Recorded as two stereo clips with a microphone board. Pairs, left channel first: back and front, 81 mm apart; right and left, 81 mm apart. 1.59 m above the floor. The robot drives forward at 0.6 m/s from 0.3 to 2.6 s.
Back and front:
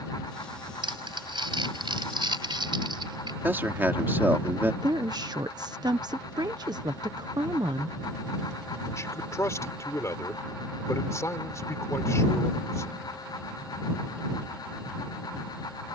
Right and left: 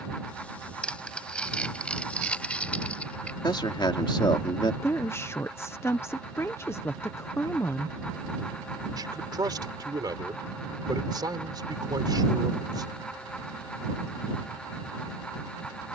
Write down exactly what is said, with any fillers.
Professor had himself invented. There are short stumps of branches left to climb on. She could trust to another, but in silence be quite sure of herself.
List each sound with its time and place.
0.8 s crumpling: 10° right; by 3.3 s 15° right
3.4 s a man speaking: 65° right
4.8 s a woman speaking: 30° right
9.0 s a man speaking: 130° left